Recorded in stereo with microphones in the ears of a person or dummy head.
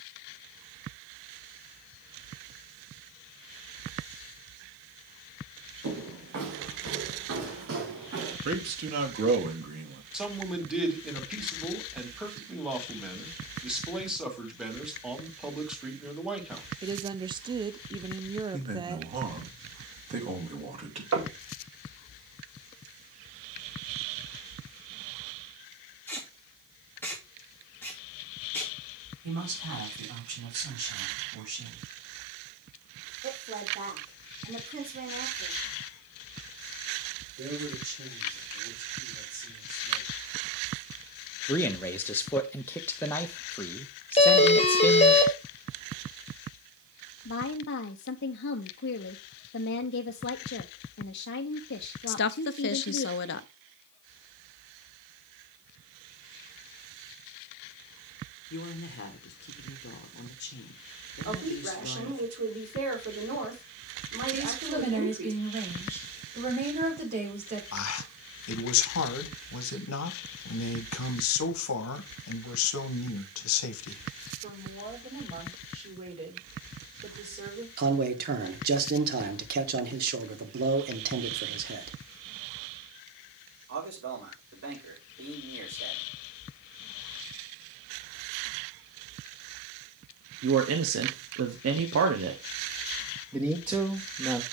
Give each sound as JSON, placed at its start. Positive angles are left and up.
{"t": 5.8, "sound": "footsteps", "side_deg": -70, "distance_m": 4.5}
{"t": 8.4, "sound": "a man speaking", "side_deg": -55, "distance_m": 1.5}
{"t": 10.1, "sound": "a man speaking", "side_deg": -5, "distance_m": 1.9}
{"t": 16.8, "sound": "a woman speaking", "side_deg": -20, "distance_m": 0.6}
{"t": 18.5, "sound": "a man speaking", "side_deg": -35, "distance_m": 3.0}
{"t": 21.1, "sound": "knocking", "side_deg": -85, "distance_m": 2.5}
{"t": 26.1, "sound": "tape being pulled", "side_deg": 10, "distance_m": 2.5}
{"t": 29.2, "sound": "a man speaking", "side_deg": -85, "distance_m": 4.5}
{"t": 33.2, "sound": "a woman speaking", "side_deg": -45, "distance_m": 5.0}
{"t": 37.4, "sound": "a man speaking", "side_deg": -60, "distance_m": 4.0}
{"t": 41.5, "sound": "a man speaking", "side_deg": 10, "distance_m": 0.6}
{"t": 44.2, "sound": "a doorbell", "side_deg": 30, "distance_m": 1.2}
{"t": 47.2, "sound": "a woman speaking", "side_deg": 60, "distance_m": 0.7}
{"t": 52.1, "sound": "a woman speaking", "side_deg": 60, "distance_m": 0.6}
{"t": 58.5, "sound": "a man speaking", "side_deg": 55, "distance_m": 1.4}
{"t": 61.2, "sound": "a woman speaking", "side_deg": -85, "distance_m": 4.0}
{"t": 64.3, "sound": "a woman speaking", "side_deg": -50, "distance_m": 4.0}
{"t": 67.7, "sound": "a man speaking", "side_deg": 80, "distance_m": 1.2}
{"t": 74.4, "sound": "a woman speaking", "side_deg": -40, "distance_m": 5.0}
{"t": 77.8, "sound": "a man speaking", "side_deg": -55, "distance_m": 1.8}
{"t": 83.7, "sound": "a man speaking", "side_deg": -65, "distance_m": 5.5}
{"t": 90.4, "sound": "a man speaking", "side_deg": -75, "distance_m": 1.0}
{"t": 93.3, "sound": "a man speaking", "side_deg": -10, "distance_m": 1.3}